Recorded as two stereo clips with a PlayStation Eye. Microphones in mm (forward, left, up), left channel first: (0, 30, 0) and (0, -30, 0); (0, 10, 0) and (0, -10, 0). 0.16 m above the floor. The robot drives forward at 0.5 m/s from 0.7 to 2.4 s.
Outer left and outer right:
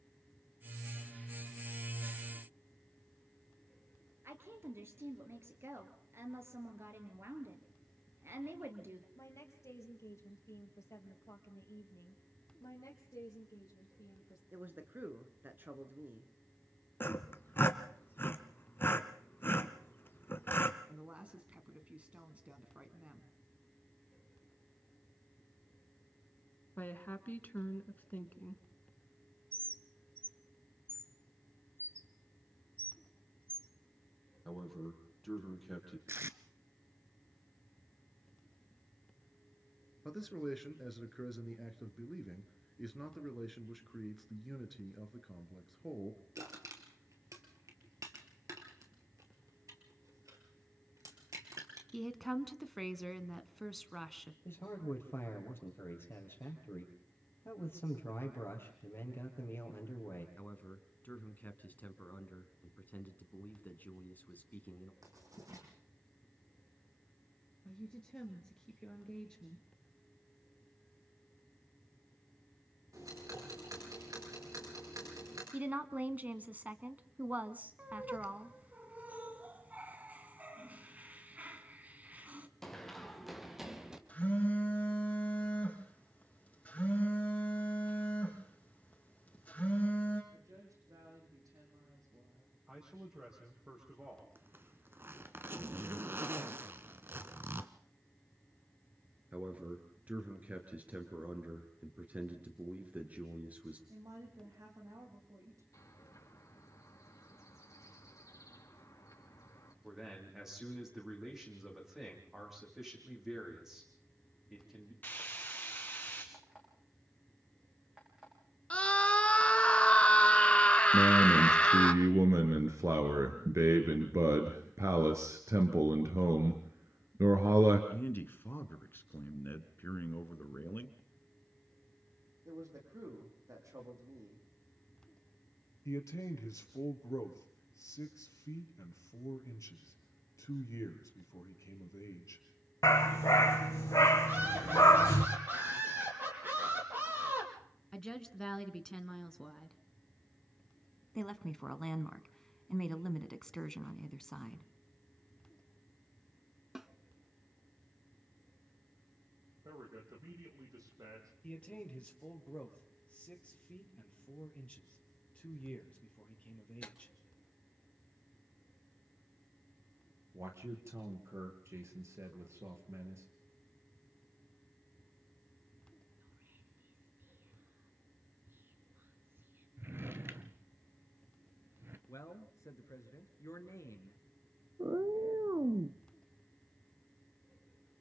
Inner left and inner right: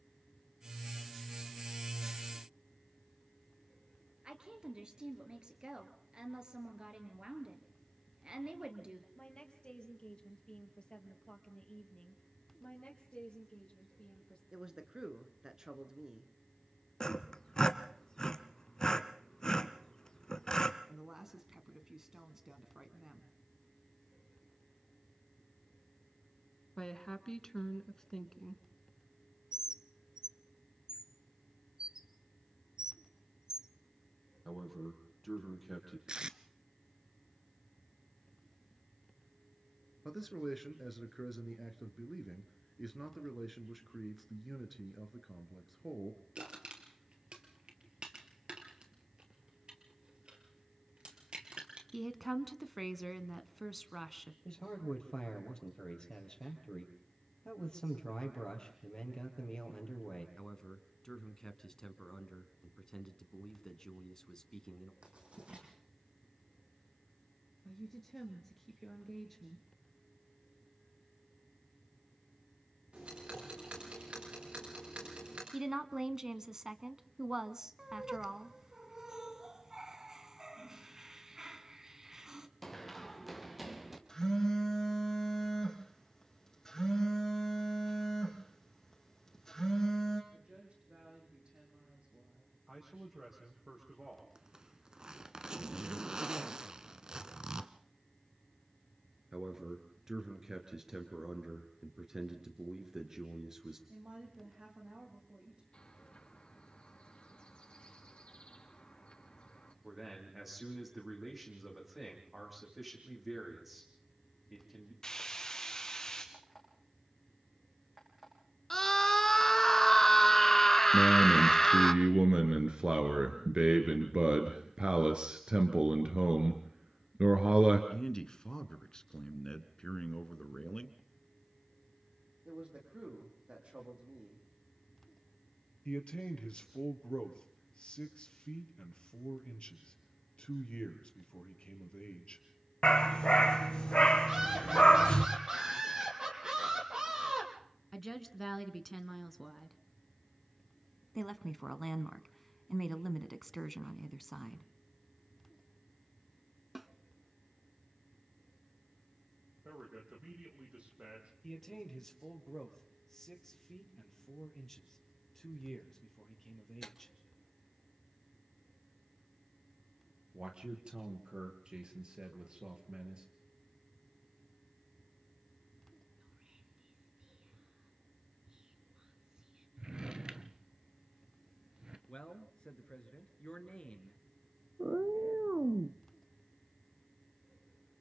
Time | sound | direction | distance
4.2 | a woman speaking | 45° right (ahead or behind) | 3 m
9.2 | a woman speaking | 55° left (ahead or behind) | 4 m
12.6 | a woman speaking | 65° left (ahead or behind) | 3.5 m
14.5 | a man speaking | 35° right (ahead or behind) | 1.9 m
17.0 | sawing | 40° left (ahead or behind) | 1.2 m
20.9 | a woman speaking | 20° right (ahead or behind) | 1.7 m
26.8 | a woman speaking | 30° left (ahead or behind) | 1.8 m
29.5 | a bird | 40° right (ahead or behind) | 0.5 m
34.5 | a man speaking | centre (ahead or behind) | 5.5 m
36.1 | tape being pulled | 45° right (ahead or behind) | 0.8 m
40.0 | a man speaking | centre (ahead or behind) | 2 m
46.4 | crushing | 65° right (ahead or behind) | 4 m
51.9 | a woman speaking | centre (ahead or behind) | 1.2 m
54.5 | a man speaking | 40° left (ahead or behind) | 4 m
60.4 | a man speaking | 30° left (ahead or behind) | 1.6 m
65.0 | writing | 75° right (ahead or behind) | 7.5 m
67.7 | a woman speaking | 15° left (ahead or behind) | 2.5 m
72.9 | ticking | 75° right (ahead or behind) | 10 m
75.5 | a woman speaking | 30° right (ahead or behind) | 1.1 m
77.8 | laughter | 25° right (ahead or behind) | 1.4 m
82.6 | running footsteps | 5° left (ahead or behind) | 3.5 m
84.1 | a phone buzzing | 25° left (ahead or behind) | 6 m
90.3 | a woman speaking | 70° right (ahead or behind) | 8.5 m
92.7 | a man speaking | 20° right (ahead or behind) | 6 m
94.3 | a zipper | 40° right (ahead or behind) | 1.1 m
99.3 | a man speaking | 25° right (ahead or behind) | 2.5 m
103.9 | a woman speaking | 60° right (ahead or behind) | 8.5 m
105.7 | a bird | 60° left (ahead or behind) | 5 m
109.8 | a man speaking | 5° right (ahead or behind) | 9 m
115.0 | frying | 30° left (ahead or behind) | 4 m
116.3 | an alarm clock | 10° right (ahead or behind) | 7.5 m
118.7 | a scream | 20° left (ahead or behind) | 1.7 m
120.9 | a man speaking | 55° right (ahead or behind) | 2 m
127.9 | a man speaking | 35° left (ahead or behind) | 1.7 m
132.4 | a man speaking | 65° right (ahead or behind) | 8 m
135.8 | a man speaking | 60° left (ahead or behind) | 3.5 m
142.8 | a dog barking | 70° left (ahead or behind) | 4 m
144.2 | laughter | 40° right (ahead or behind) | 6 m
147.9 | a woman speaking | 10° left (ahead or behind) | 1.6 m
151.2 | a woman speaking | 10° left (ahead or behind) | 1.1 m
156.8 | a snare drum | 5° right (ahead or behind) | 0.8 m
159.6 | a man speaking | 75° right (ahead or behind) | 6.5 m
161.4 | a man speaking | 20° left (ahead or behind) | 3.5 m
166.8 | tearing paper | 20° left (ahead or behind) | 1.5 m
170.3 | a man speaking | 50° right (ahead or behind) | 4 m
176.2 | whispering | 40° right (ahead or behind) | 1.4 m
179.8 | a drawer | 40° right (ahead or behind) | 1.0 m
182.1 | a man speaking | 55° left (ahead or behind) | 2.5 m
184.8 | a cat meowing | 50° right (ahead or behind) | 0.7 m